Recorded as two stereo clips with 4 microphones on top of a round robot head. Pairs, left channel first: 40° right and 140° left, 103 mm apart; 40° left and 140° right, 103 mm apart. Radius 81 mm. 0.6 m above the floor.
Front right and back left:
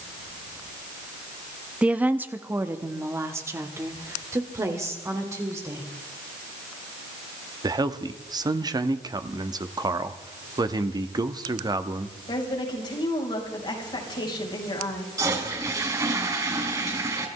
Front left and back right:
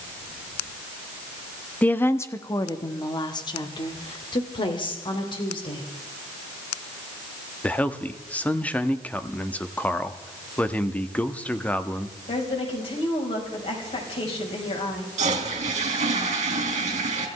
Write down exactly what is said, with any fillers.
The events recorded in the last chapter took place on a Tuesday. The healthy, sunshiny countenance of Carl, let him be ghost or goblin. There has been a continual look of expectation in your eyes.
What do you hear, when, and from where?
1.8 s a woman speaking: 85° left, 0.9 m; by 5.8 s 80° left, 3.5 m
7.6 s a man speaking: 110° left, 1.2 m
12.3 s a woman speaking: 10° left, 4.5 m
15.2 s a toilet flushing: 160° right, 4 m